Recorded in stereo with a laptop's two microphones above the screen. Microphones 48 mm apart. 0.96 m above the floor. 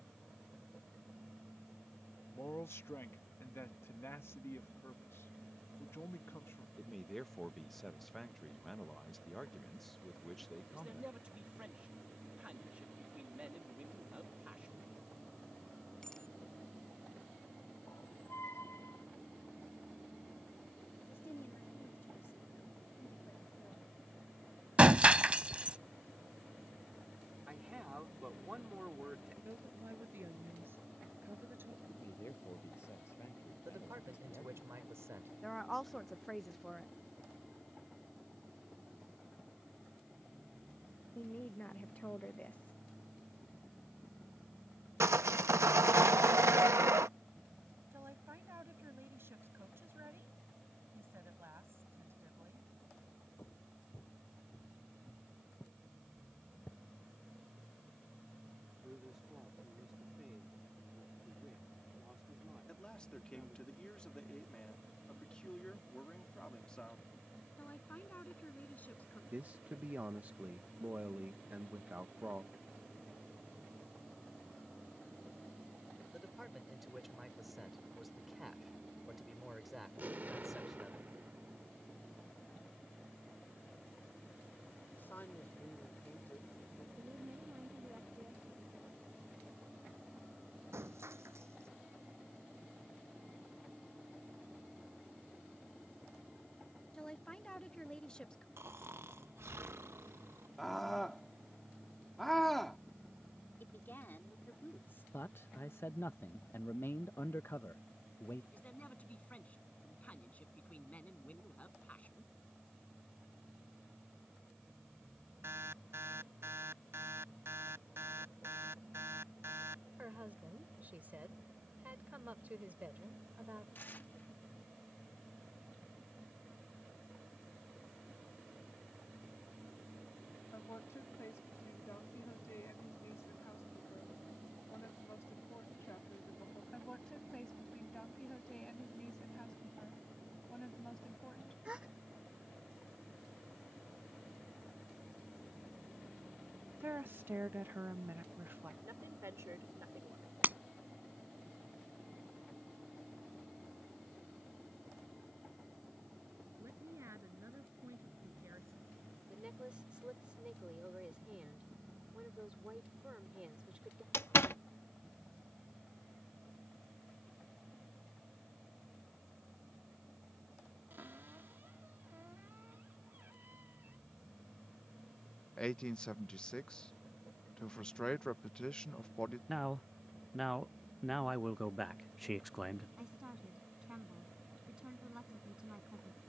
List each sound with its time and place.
2.3 s a man speaking: 65° left (ahead or behind)
6.8 s a man speaking: 5° left (ahead or behind)
10.7 s a man speaking: 30° right (ahead or behind)
16.0 s a bicycle bell: 15° left (ahead or behind)
17.9 s a squeak: 65° left (ahead or behind)
21.1 s a woman speaking: 55° left (ahead or behind)
24.8 s breaking glass: 30° right (ahead or behind)
27.5 s a man speaking: 15° right (ahead or behind)
29.4 s a woman speaking: 55° right (ahead or behind)
31.9 s a man speaking: 65° left (ahead or behind)
33.6 s a man speaking: 75° right (ahead or behind)
35.4 s a woman speaking: 5° left (ahead or behind)
41.1 s a woman speaking: 35° left (ahead or behind)
45.0 s sawing: 80° right
47.9 s a woman speaking: 55° right (ahead or behind)
53.4 s footsteps: 55° left (ahead or behind); by 56.8 s 20° left (ahead or behind)
58.8 s a man speaking: 5° right (ahead or behind)
62.7 s a man speaking: 20° left (ahead or behind)
67.6 s a woman speaking: 40° left (ahead or behind)
69.3 s a man speaking: 35° right (ahead or behind)
76.1 s a man speaking: centre (ahead or behind)
80.0 s an explosion: 40° right (ahead or behind)
85.0 s a man speaking: 45° left (ahead or behind)
87.0 s a woman speaking: 35° right (ahead or behind)
90.7 s breaking glass: 75° right (ahead or behind)
96.9 s a woman speaking: 15° left (ahead or behind)
98.6 s snoring: 65° right (ahead or behind)
100.6 s a scream: 5° left (ahead or behind)
103.6 s a woman speaking: 50° left (ahead or behind)
105.1 s a man speaking: 60° left (ahead or behind)
108.5 s a man speaking: 30° left (ahead or behind)
115.4 s an alarm: 60° right (ahead or behind)
120.0 s a woman speaking: 35° right (ahead or behind)
123.8 s tearing paper: 45° left (ahead or behind)
130.5 s a woman speaking: 80° left
136.7 s a woman speaking: 15° left (ahead or behind)
141.7 s a gasp: 30° right (ahead or behind)
146.8 s a woman speaking: 50° right (ahead or behind)
148.8 s a woman speaking: 80° right
150.4 s breaking glass: 45° right (ahead or behind)
156.6 s a woman speaking: 85° right
159.3 s a woman speaking: 25° right (ahead or behind)
164.1 s a door slam: 65° left (ahead or behind)
170.9 s a cupboard door: 50° right (ahead or behind)
175.6 s a man speaking: 20° left (ahead or behind)
179.5 s a man speaking: 5° left (ahead or behind)
183.0 s a woman speaking: 20° right (ahead or behind)